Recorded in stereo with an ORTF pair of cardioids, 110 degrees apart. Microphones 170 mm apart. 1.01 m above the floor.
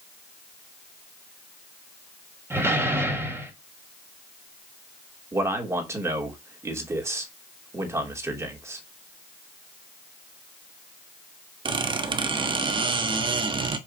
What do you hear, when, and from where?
2.5 s a door slam: 15° right, 3 m
5.3 s a man speaking: 15° right, 3 m
11.7 s a squeak: 30° right, 1.3 m